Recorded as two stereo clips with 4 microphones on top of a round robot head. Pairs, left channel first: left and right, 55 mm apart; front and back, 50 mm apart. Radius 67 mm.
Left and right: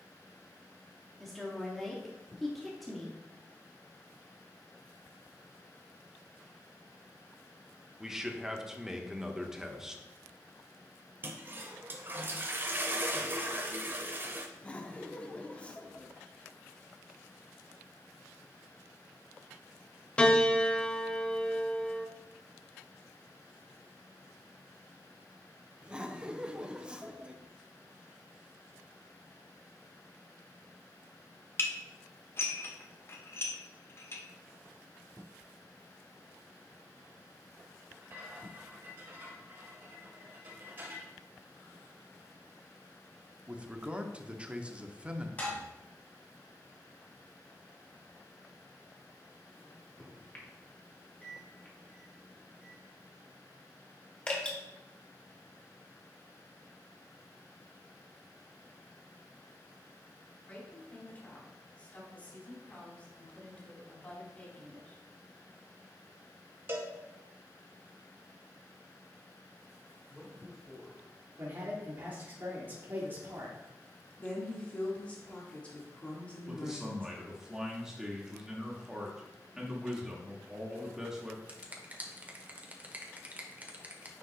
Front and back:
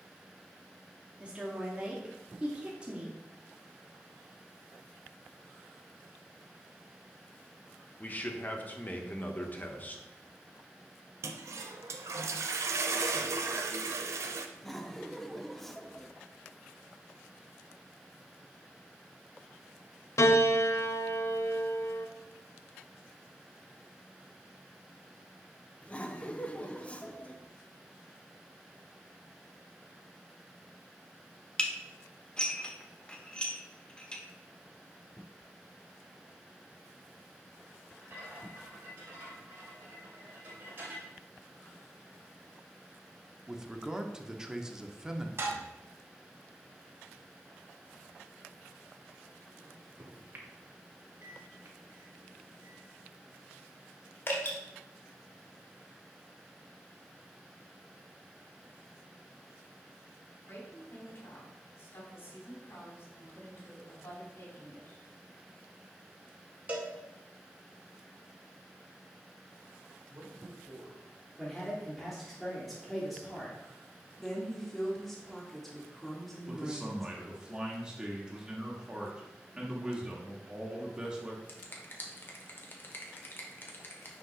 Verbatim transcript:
Mister Roylake, he kicked me. We should have to make another test. With regard to the traces of feminine, break the clean trout, stuff with seasoned crumbs, and put into a abundant baking dish. When habit and past experience played his part. Then he filled his pockets with crumbs and But the sunlight of the flying stage was in her heart, and the wisdom of all the best weapons.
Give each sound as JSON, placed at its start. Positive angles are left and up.
{"t": 1.2, "sound": "a woman speaking", "azimuth_deg": 175, "distance_m": 1.4}
{"t": 8.0, "sound": "a man speaking", "azimuth_deg": -15, "distance_m": 1.2}
{"t": 11.2, "sound": "a toilet flushing", "azimuth_deg": -145, "distance_m": 0.5}
{"t": 14.6, "sound": "laughter", "azimuth_deg": 75, "distance_m": 0.9}
{"t": 20.2, "sound": "a piano", "azimuth_deg": 20, "distance_m": 0.7}
{"t": 25.8, "sound": "laughter", "azimuth_deg": -30, "distance_m": 0.8}
{"t": 31.6, "sound": "dishes clattering", "azimuth_deg": 70, "distance_m": 1.0}
{"t": 38.0, "sound": "a rattle", "azimuth_deg": -135, "distance_m": 3.5}
{"t": 43.5, "sound": "a man speaking", "azimuth_deg": -120, "distance_m": 0.7}
{"t": 45.4, "sound": "dishes clattering", "azimuth_deg": 155, "distance_m": 1.6}
{"t": 49.6, "sound": "a microwave", "azimuth_deg": 155, "distance_m": 1.6}
{"t": 54.3, "sound": "dripping", "azimuth_deg": 25, "distance_m": 2.5}
{"t": 60.5, "sound": "a woman speaking", "azimuth_deg": 30, "distance_m": 3.5}
{"t": 66.7, "sound": "a cowbell", "azimuth_deg": -125, "distance_m": 1.1}
{"t": 70.1, "sound": "a man speaking", "azimuth_deg": 170, "distance_m": 2.5}
{"t": 71.4, "sound": "a man speaking", "azimuth_deg": -85, "distance_m": 1.7}
{"t": 74.2, "sound": "a woman speaking", "azimuth_deg": 80, "distance_m": 1.3}
{"t": 76.5, "sound": "a man speaking", "azimuth_deg": -150, "distance_m": 1.3}
{"t": 81.5, "sound": "a finger snap", "azimuth_deg": -35, "distance_m": 1.1}